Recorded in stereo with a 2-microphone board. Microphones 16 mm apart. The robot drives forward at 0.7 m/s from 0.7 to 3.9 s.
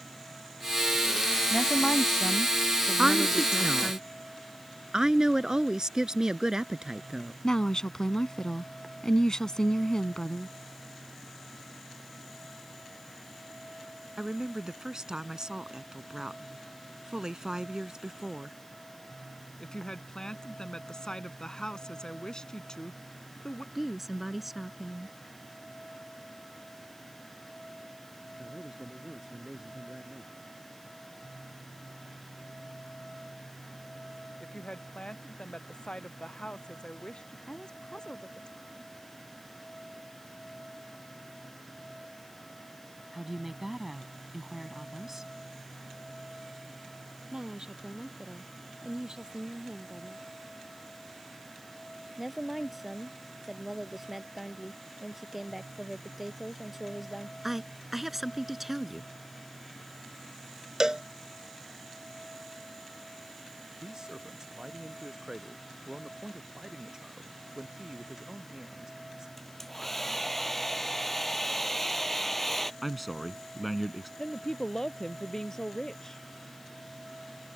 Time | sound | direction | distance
1.5 | a woman speaking | 35° left (ahead or behind) | ?
3.0 | a woman speaking | 50° right (ahead or behind) | ?
7.4 | a woman speaking | 40° left (ahead or behind) | ?
14.2 | a woman speaking | 50° right (ahead or behind) | ?
19.6 | a woman speaking | 50° left (ahead or behind) | ?
23.8 | a woman speaking | 10° right (ahead or behind) | ?
28.4 | a man speaking | 40° right (ahead or behind) | ?
34.4 | a woman speaking | 85° left | ?
37.5 | a woman speaking | 50° left (ahead or behind) | ?
43.1 | a woman speaking | 20° right (ahead or behind) | ?
47.3 | a woman speaking | 45° right (ahead or behind) | ?
52.2 | a woman speaking | 10° right (ahead or behind) | ?
57.4 | a woman speaking | 15° right (ahead or behind) | ?
60.8 | a cowbell | 40° right (ahead or behind) | ?
63.8 | a man speaking | 40° right (ahead or behind) | ?
69.4 | a hair dryer | 15° left (ahead or behind) | ?
72.8 | a man speaking | centre (ahead or behind) | ?
74.2 | a woman speaking | 25° left (ahead or behind) | ?